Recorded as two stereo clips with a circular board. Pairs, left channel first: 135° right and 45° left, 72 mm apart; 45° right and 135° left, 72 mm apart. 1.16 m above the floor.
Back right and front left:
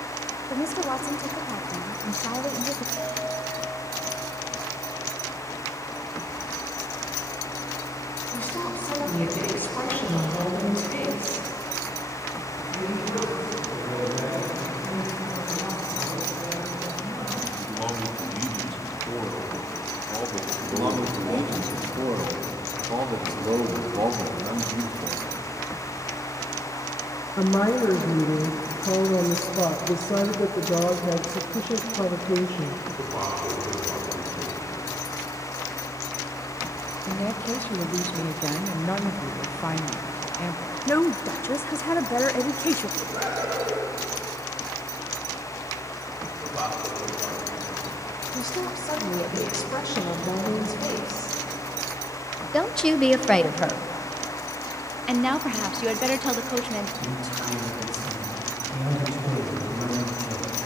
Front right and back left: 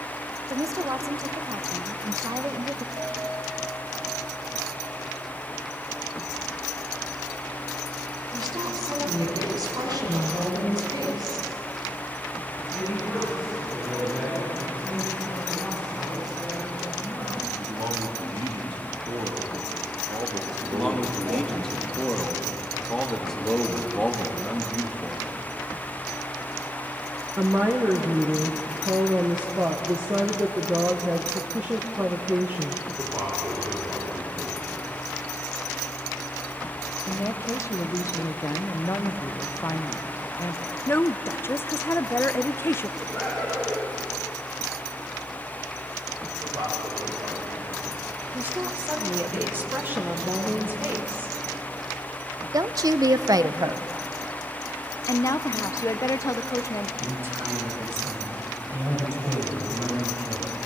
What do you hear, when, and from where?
0.5 s a woman speaking: 175° left, 0.7 m
3.0 s a bell: 125° left, 8.5 m
8.3 s a woman speaking: 160° left, 4 m
12.6 s a man speaking: 40° left, 9.5 m
17.6 s a man speaking: 140° left, 2.5 m
20.6 s a man speaking: 35° left, 1.9 m
27.4 s a woman speaking: 170° right, 1.0 m
32.9 s a man speaking: 90° left, 4 m
37.0 s a woman speaking: 75° right, 0.9 m
40.9 s a woman speaking: 90° right, 0.6 m
43.0 s laughter: 45° left, 5 m
46.3 s a man speaking: 120° left, 5 m
48.3 s a woman speaking: 165° right, 1.8 m
52.5 s a woman speaking: 145° left, 0.6 m
55.1 s a woman speaking: 30° right, 0.6 m
57.0 s a man speaking: 75° left, 5.5 m